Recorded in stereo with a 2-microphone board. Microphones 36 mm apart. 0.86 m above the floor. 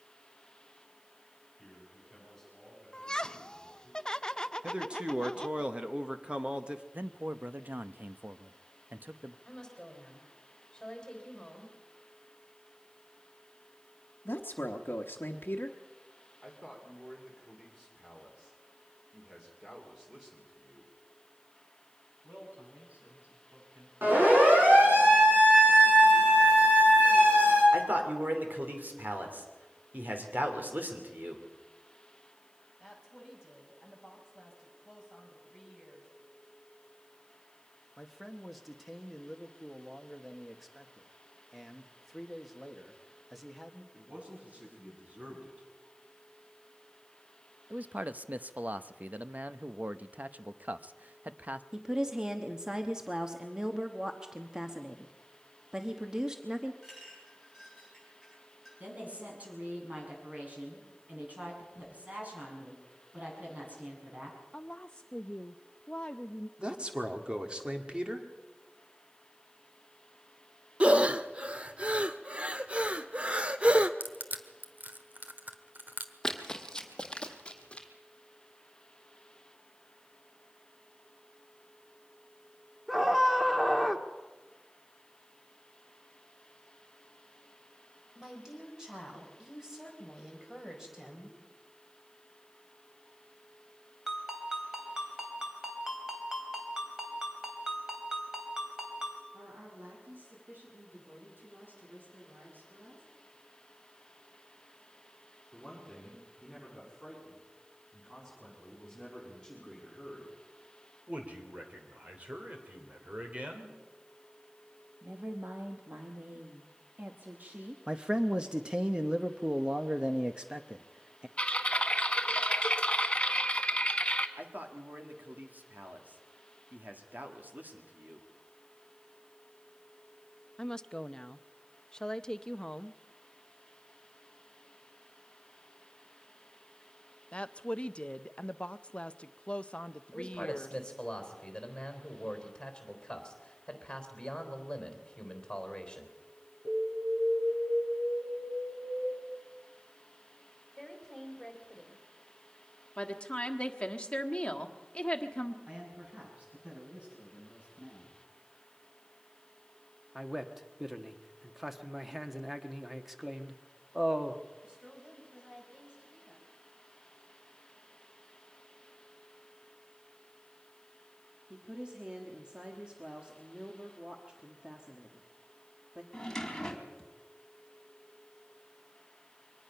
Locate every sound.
1.6 s a man speaking: 10° left (ahead or behind), 7.5 m
2.9 s laughter: 20° left (ahead or behind), 0.7 m
4.6 s a man speaking: 30° right (ahead or behind), 1.2 m
6.9 s a man speaking: 55° right (ahead or behind), 0.7 m
9.4 s a woman speaking: 25° left (ahead or behind), 4 m
14.2 s a man speaking: 70° left (ahead or behind), 1.1 m
16.4 s a man speaking: 20° right (ahead or behind), 3 m
22.2 s a man speaking: 40° right (ahead or behind), 6.5 m
24.0 s a siren: 70° right (ahead or behind), 8.5 m; by 27.6 s 85° right, 13 m
27.7 s a man speaking: 65° right (ahead or behind), 3 m
32.8 s a woman speaking: 10° right (ahead or behind), 6 m
38.0 s a man speaking: centre (ahead or behind), 1.5 m
43.9 s a man speaking: 45° right (ahead or behind), 7 m
47.7 s a man speaking: 50° right (ahead or behind), 0.7 m
51.7 s a woman speaking: 25° right (ahead or behind), 1.2 m
56.8 s a clink: 5° right (ahead or behind), 8.5 m
58.8 s a woman speaking: 50° right (ahead or behind), 6.5 m
64.5 s a woman speaking: 30° left (ahead or behind), 0.6 m
66.6 s a man speaking: 25° right (ahead or behind), 2.0 m
70.8 s breathing: 40° right (ahead or behind), 0.8 m
74.0 s crushing: 60° right (ahead or behind), 1.2 m
76.2 s running footsteps: 15° left (ahead or behind), 1.6 m; by 77.9 s 35° left (ahead or behind), 2 m
82.9 s a scream: 10° right (ahead or behind), 1.8 m
88.2 s a woman speaking: 15° right (ahead or behind), 4.5 m
94.1 s a ringtone: 15° right (ahead or behind), 3 m
99.3 s a woman speaking: 80° right, 9 m
105.5 s a man speaking: 5° left (ahead or behind), 7 m
111.1 s a man speaking: 40° right (ahead or behind), 3 m
115.0 s a woman speaking: 55° right (ahead or behind), 1.5 m
117.9 s a man speaking: 30° right (ahead or behind), 0.8 m
121.4 s typing on a keyboard: 35° left (ahead or behind), 1.1 m
124.4 s a man speaking: 60° right (ahead or behind), 2.5 m
130.6 s a woman speaking: 15° left (ahead or behind), 0.6 m
137.3 s a woman speaking: 35° left (ahead or behind), 0.5 m
140.1 s a man speaking: 20° left (ahead or behind), 4 m
146.7 s an alarm: 60° right (ahead or behind), 8.5 m
150.8 s a woman speaking: centre (ahead or behind), 3.5 m
153.0 s a woman speaking: 30° left (ahead or behind), 1.4 m
155.7 s a man speaking: 35° right (ahead or behind), 7.5 m
160.2 s a man speaking: 10° right (ahead or behind), 1.4 m
164.6 s a woman speaking: 30° right (ahead or behind), 6 m
171.5 s a woman speaking: 25° right (ahead or behind), 1.7 m
176.1 s a drawer: 20° left (ahead or behind), 2 m